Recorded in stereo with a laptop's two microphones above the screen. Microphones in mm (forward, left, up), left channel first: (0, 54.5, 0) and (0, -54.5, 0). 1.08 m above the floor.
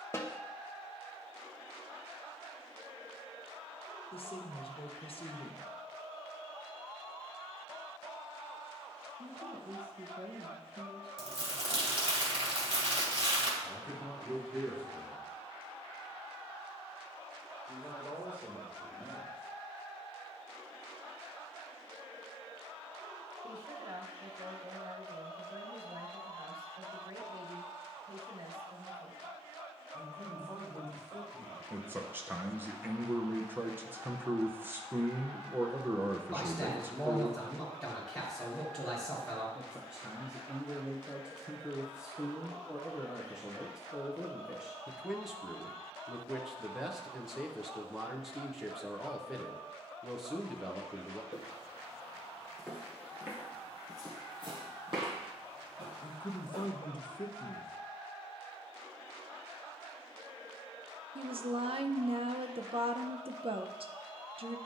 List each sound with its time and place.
0.1 s a snare drum: 25° left (ahead or behind), 0.7 m
4.1 s a woman speaking: 55° left (ahead or behind), 1.0 m
9.2 s a woman speaking: 45° right (ahead or behind), 0.9 m
11.2 s crumpling: 60° right (ahead or behind), 3 m
13.6 s a man speaking: 15° right (ahead or behind), 3.5 m
17.7 s a man speaking: 20° right (ahead or behind), 4 m
23.4 s a woman speaking: 55° right (ahead or behind), 2.0 m
29.9 s a man speaking: 25° right (ahead or behind), 3.5 m
31.7 s a man speaking: 15° right (ahead or behind), 0.6 m
36.3 s a man speaking: 5° left (ahead or behind), 3.5 m
39.5 s a man speaking: 5° right (ahead or behind), 0.6 m
44.9 s a man speaking: centre (ahead or behind), 0.6 m
51.3 s footsteps: 35° left (ahead or behind), 1.5 m; by 56.6 s 60° right (ahead or behind), 3.5 m
56.0 s a man speaking: 45° left (ahead or behind), 0.8 m
61.1 s a woman speaking: 55° right (ahead or behind), 0.5 m